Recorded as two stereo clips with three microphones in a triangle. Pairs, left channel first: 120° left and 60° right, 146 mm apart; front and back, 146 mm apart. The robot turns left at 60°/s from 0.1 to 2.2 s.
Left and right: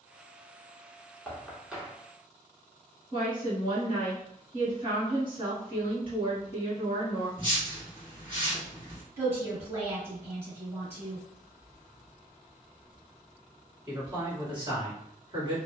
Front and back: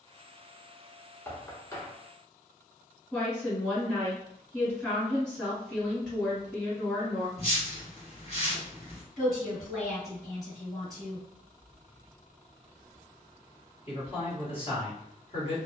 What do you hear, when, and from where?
1.3 s knocking: 40° left, 0.9 m; by 2.0 s straight ahead, 0.9 m
3.1 s a woman speaking: 80° right, 1.4 m
7.4 s a whoosh: 20° right, 1.6 m
9.2 s a woman speaking: 90° right, 1.6 m
13.9 s a man speaking: 20° right, 1.9 m